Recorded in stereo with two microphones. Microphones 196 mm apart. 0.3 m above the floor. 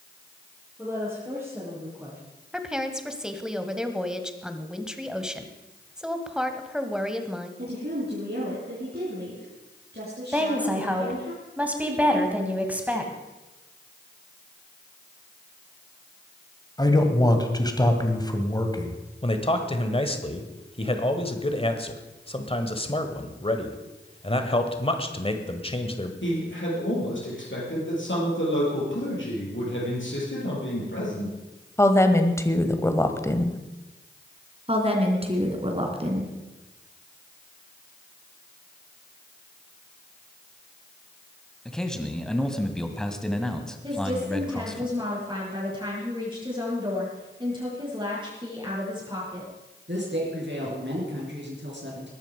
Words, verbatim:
But let us first settle the question. Her parents were safely over their voyage on the wintry ocean, so a part of her worry of mind. And to whom do we owe it that he did leave? Just as things, I hope, must be better than you expect. I don't want to stop you from working. When they talked to him nicely, he had always a good answer, sometimes a smart one, ready. And that helped much to make them change their... He had almost expected that some of the local clergy would have insisted on being present. Call them in too that were locked in. Call them in too that were locked in. Occasionally, an automobile passed in and out, his flying the Red Cross. His was modified by the time he reached his own door and took his latch key out of his pocket. This date prevailed in many countries until seventeen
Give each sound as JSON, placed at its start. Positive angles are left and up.
{"t": 0.8, "sound": "a woman speaking", "side_deg": -15, "distance_m": 6.5}
{"t": 2.5, "sound": "a woman speaking", "side_deg": -5, "distance_m": 1.3}
{"t": 7.6, "sound": "a woman speaking", "side_deg": -60, "distance_m": 4.5}
{"t": 10.3, "sound": "a woman speaking", "side_deg": -10, "distance_m": 2.0}
{"t": 16.8, "sound": "a man speaking", "side_deg": 20, "distance_m": 1.9}
{"t": 19.2, "sound": "a man speaking", "side_deg": 30, "distance_m": 1.5}
{"t": 26.2, "sound": "a man speaking", "side_deg": 75, "distance_m": 6.5}
{"t": 31.8, "sound": "a woman speaking", "side_deg": 15, "distance_m": 1.3}
{"t": 34.7, "sound": "a woman speaking", "side_deg": -30, "distance_m": 2.5}
{"t": 41.6, "sound": "a man speaking", "side_deg": 5, "distance_m": 1.7}
{"t": 43.8, "sound": "a woman speaking", "side_deg": -25, "distance_m": 7.0}
{"t": 49.9, "sound": "a woman speaking", "side_deg": -65, "distance_m": 5.0}